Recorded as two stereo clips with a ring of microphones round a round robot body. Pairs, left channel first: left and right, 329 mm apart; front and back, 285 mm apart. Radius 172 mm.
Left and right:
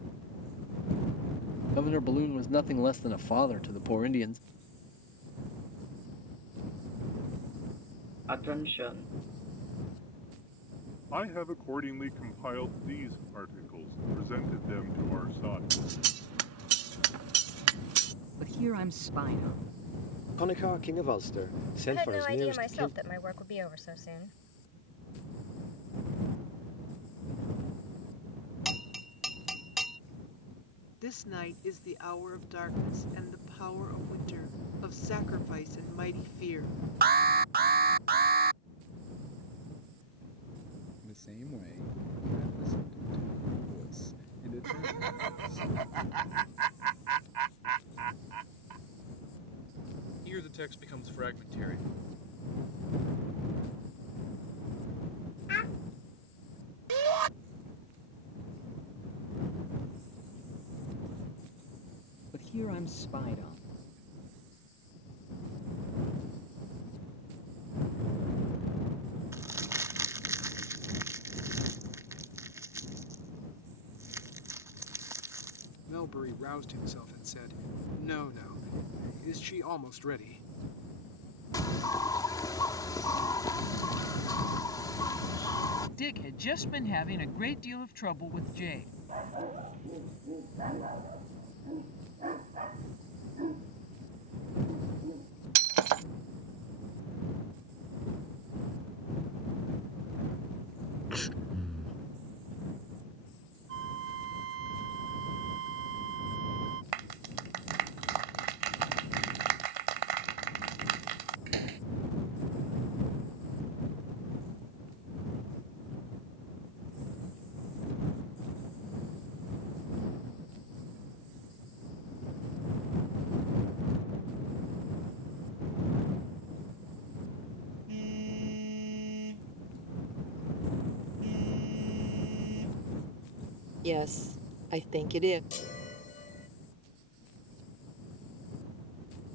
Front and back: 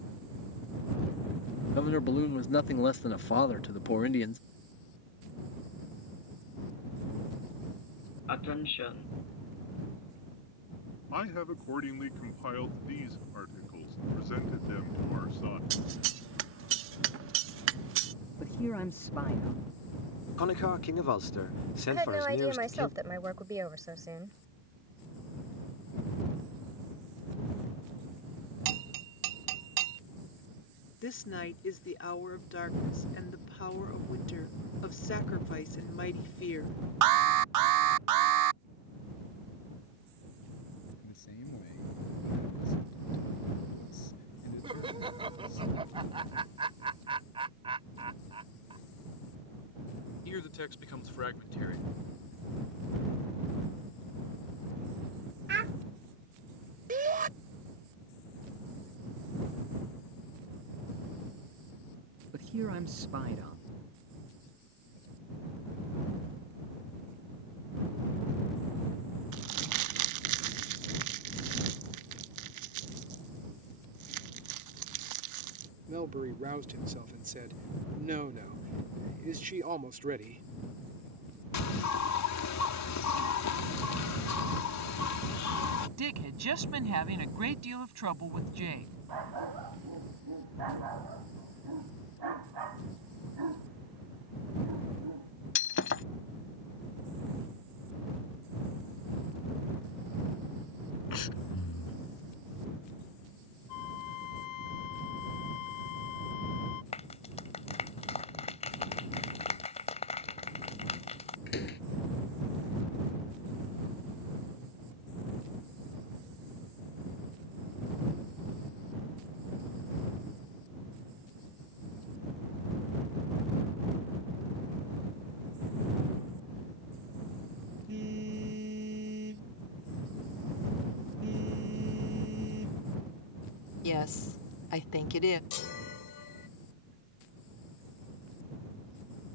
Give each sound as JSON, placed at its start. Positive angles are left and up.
{"t": 1.8, "sound": "a man speaking", "azimuth_deg": 35}
{"t": 8.3, "sound": "a man speaking", "azimuth_deg": -10}
{"t": 11.1, "sound": "a man speaking", "azimuth_deg": 10}
{"t": 15.7, "sound": "scissors", "azimuth_deg": -135}
{"t": 18.4, "sound": "a man speaking", "azimuth_deg": -80}
{"t": 20.4, "sound": "a man speaking", "azimuth_deg": 25}
{"t": 21.9, "sound": "a woman speaking", "azimuth_deg": 100}
{"t": 28.6, "sound": "a bell", "azimuth_deg": 180}
{"t": 31.0, "sound": "a woman speaking", "azimuth_deg": 45}
{"t": 37.0, "sound": "an alarm", "azimuth_deg": -155}
{"t": 41.0, "sound": "a man speaking", "azimuth_deg": 0}
{"t": 44.6, "sound": "laughter", "azimuth_deg": -105}
{"t": 50.2, "sound": "a man speaking", "azimuth_deg": 35}
{"t": 55.5, "sound": "a child speaking", "azimuth_deg": 140}
{"t": 56.9, "sound": "a shout", "azimuth_deg": -115}
{"t": 62.3, "sound": "a man speaking", "azimuth_deg": 155}
{"t": 69.3, "sound": "crumpling", "azimuth_deg": -170}
{"t": 75.9, "sound": "a man speaking", "azimuth_deg": 120}
{"t": 81.5, "sound": "a bird", "azimuth_deg": 10}
{"t": 86.0, "sound": "a woman speaking", "azimuth_deg": 155}
{"t": 89.1, "sound": "a dog barking", "azimuth_deg": -160}
{"t": 95.5, "sound": "breaking glass", "azimuth_deg": -55}
{"t": 101.1, "sound": "breathing", "azimuth_deg": 0}
{"t": 103.7, "sound": "a flute", "azimuth_deg": -40}
{"t": 106.9, "sound": "a clap", "azimuth_deg": -70}
{"t": 111.5, "sound": "a door slam", "azimuth_deg": -60}
{"t": 127.9, "sound": "a phone buzzing", "azimuth_deg": -120}
{"t": 133.8, "sound": "a woman speaking", "azimuth_deg": -20}
{"t": 135.5, "sound": "a chime", "azimuth_deg": 20}